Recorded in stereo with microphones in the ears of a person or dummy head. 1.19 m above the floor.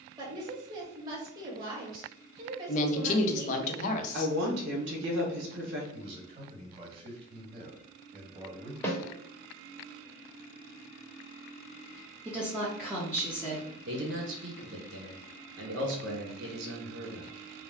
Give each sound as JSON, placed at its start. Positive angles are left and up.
{"t": 0.2, "sound": "a woman speaking", "side_deg": -25, "distance_m": 1.7}
{"t": 2.7, "sound": "a woman speaking", "side_deg": 50, "distance_m": 0.9}
{"t": 4.1, "sound": "a woman speaking", "side_deg": -65, "distance_m": 1.7}
{"t": 5.9, "sound": "a man speaking", "side_deg": -35, "distance_m": 2.0}
{"t": 8.8, "sound": "a snare drum", "side_deg": 10, "distance_m": 1.2}
{"t": 12.2, "sound": "a woman speaking", "side_deg": -5, "distance_m": 1.1}
{"t": 13.9, "sound": "a man speaking", "side_deg": -70, "distance_m": 1.8}